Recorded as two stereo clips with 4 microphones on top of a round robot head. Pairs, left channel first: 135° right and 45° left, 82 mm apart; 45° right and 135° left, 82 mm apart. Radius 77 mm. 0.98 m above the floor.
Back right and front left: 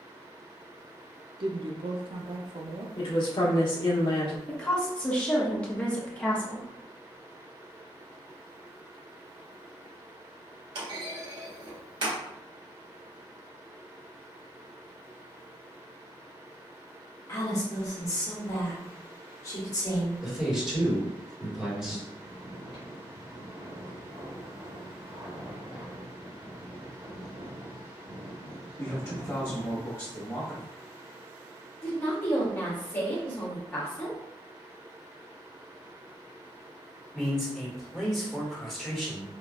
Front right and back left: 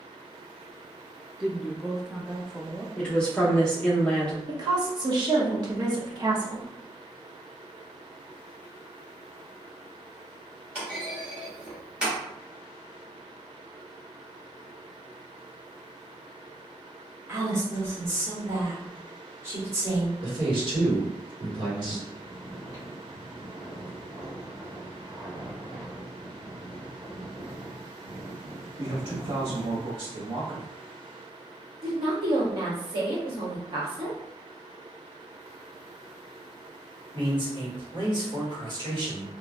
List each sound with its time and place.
1.4 s a woman speaking: 50° left, 0.5 m
3.0 s a woman speaking: 125° right, 0.9 m
4.5 s a woman speaking: 155° left, 1.2 m
10.8 s a clunk: 55° left, 1.6 m
17.3 s a woman speaking: 175° right, 1.4 m
20.2 s a man speaking: 130° left, 1.9 m
22.1 s snoring: 75° left, 1.8 m
28.8 s a man speaking: 170° left, 1.5 m
31.8 s a woman speaking: 160° left, 1.8 m
37.1 s a man speaking: 140° left, 1.9 m